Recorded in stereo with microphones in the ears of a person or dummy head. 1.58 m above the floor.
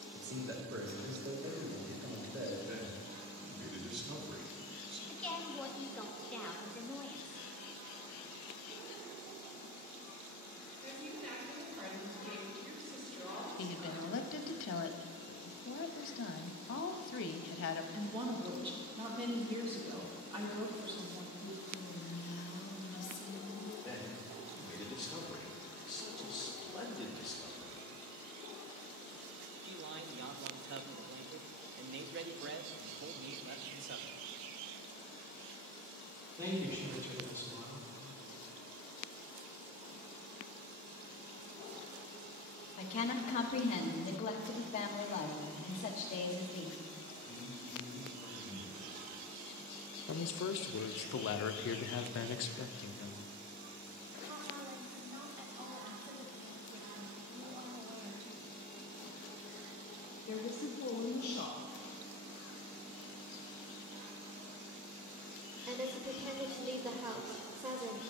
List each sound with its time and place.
0.1 s a man speaking: 70° right (ahead or behind), 2 m
2.7 s a man speaking: 50° right (ahead or behind), 1.3 m
5.1 s a woman speaking: 5° left (ahead or behind), 0.9 m
10.8 s a woman speaking: 35° right (ahead or behind), 3.5 m
13.6 s a woman speaking: 75° left (ahead or behind), 0.8 m
17.9 s a woman speaking: 25° right (ahead or behind), 1.1 m
21.6 s a woman speaking: 70° left (ahead or behind), 1.6 m
23.8 s a man speaking: centre (ahead or behind), 1.9 m
29.6 s a man speaking: 60° right (ahead or behind), 0.6 m
36.4 s a man speaking: 15° right (ahead or behind), 2.5 m
42.8 s a woman speaking: 40° left (ahead or behind), 1.0 m
47.2 s a man speaking: 10° left (ahead or behind), 2.5 m
50.1 s a man speaking: 60° left (ahead or behind), 0.5 m
54.2 s a woman speaking: 35° right (ahead or behind), 0.8 m
60.3 s a woman speaking: 45° left (ahead or behind), 0.6 m
65.7 s a woman speaking: 25° right (ahead or behind), 0.5 m